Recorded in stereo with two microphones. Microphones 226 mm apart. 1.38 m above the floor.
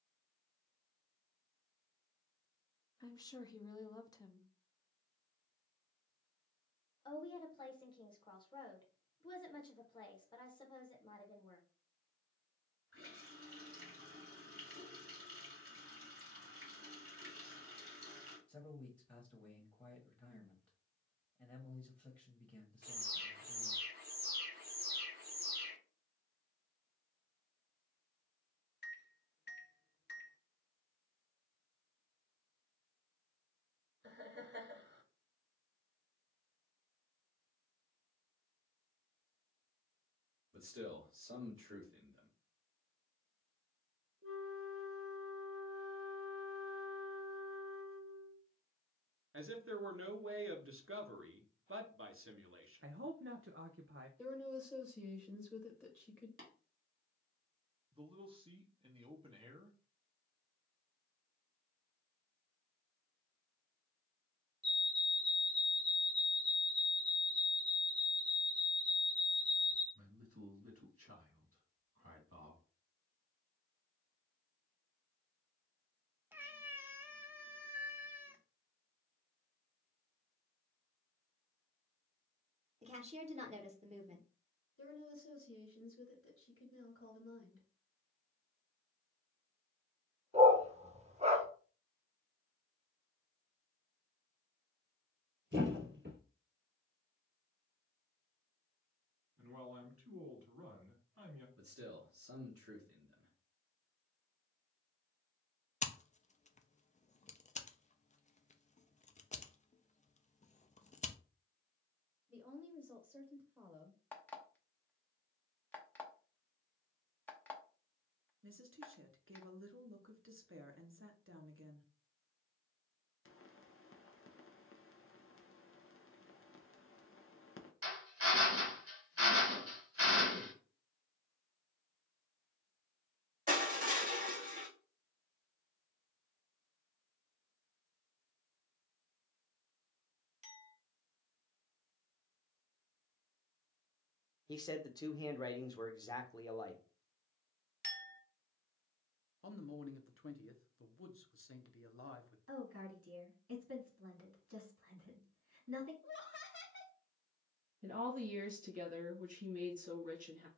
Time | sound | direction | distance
3.0 | a woman speaking | 15° left (ahead or behind) | 0.7 m
7.0 | a woman speaking | 20° left (ahead or behind) | 1.1 m
12.9 | a running tap | 75° right (ahead or behind) | 2 m
18.5 | a man speaking | 20° left (ahead or behind) | 1.2 m
22.8 | an alarm | 45° right (ahead or behind) | 1.5 m
28.8 | a microwave | 50° left (ahead or behind) | 0.5 m
34.0 | laughter | 50° right (ahead or behind) | 1.1 m
40.5 | a man speaking | 65° right (ahead or behind) | 2.0 m
44.2 | a flute | 70° right (ahead or behind) | 0.8 m
49.3 | a man speaking | 70° right (ahead or behind) | 0.9 m
52.8 | a man speaking | 65° right (ahead or behind) | 0.5 m
54.2 | a woman speaking | 10° left (ahead or behind) | 1.0 m
56.4 | tapping | 60° right (ahead or behind) | 1.7 m
57.9 | a man speaking | 25° right (ahead or behind) | 0.7 m
64.6 | a fire alarm | 45° right (ahead or behind) | 2 m
69.9 | a man speaking | 90° right | 2 m
76.3 | a cat meowing | 10° right (ahead or behind) | 0.6 m
82.8 | a woman speaking | 30° right (ahead or behind) | 1.0 m
84.8 | a woman speaking | 75° left (ahead or behind) | 1.5 m
90.3 | a dog barking | 30° right (ahead or behind) | 0.9 m
95.5 | a thud | 50° right (ahead or behind) | 2.5 m
99.4 | a man speaking | 85° right | 2 m
101.6 | a man speaking | 80° right | 1.1 m
105.8 | scissors | 30° left (ahead or behind) | 0.5 m
112.3 | a woman speaking | 10° right (ahead or behind) | 0.9 m
114.1 | an alarm clock | 10° left (ahead or behind) | 0.8 m
118.4 | a woman speaking | 65° right (ahead or behind) | 0.9 m
123.2 | a pop | 70° left (ahead or behind) | 0.7 m
127.8 | a drill | 80° right | 1.5 m
133.5 | crushing | 35° right (ahead or behind) | 1.6 m
140.4 | a clink | 30° right (ahead or behind) | 1.1 m
144.5 | a man speaking | 15° left (ahead or behind) | 0.8 m
147.8 | a clink | 45° right (ahead or behind) | 0.8 m
149.4 | a man speaking | 70° left (ahead or behind) | 0.8 m
152.5 | a woman speaking | 80° right | 2.0 m
156.0 | laughter | 55° left (ahead or behind) | 0.8 m
157.8 | a woman speaking | 35° right (ahead or behind) | 1.7 m